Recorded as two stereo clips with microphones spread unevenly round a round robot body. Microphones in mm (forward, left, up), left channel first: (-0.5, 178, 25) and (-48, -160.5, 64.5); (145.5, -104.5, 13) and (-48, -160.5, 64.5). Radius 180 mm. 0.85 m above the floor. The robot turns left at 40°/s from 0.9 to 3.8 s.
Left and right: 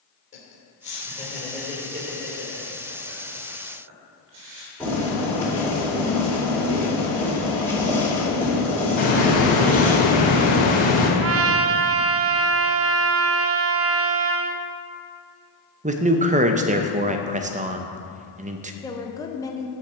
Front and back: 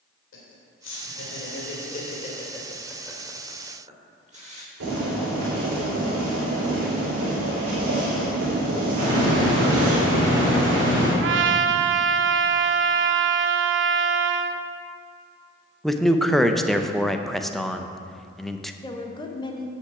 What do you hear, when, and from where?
0.3 s laughter: 20° left, 3 m; by 4.7 s 95° right, 3 m
4.8 s boiling: 165° left, 3 m
9.0 s a hiss: 150° left, 3 m
11.2 s a trumpet: 145° right, 0.6 m
15.8 s a man speaking: 40° right, 0.6 m
18.8 s a woman speaking: 20° left, 0.9 m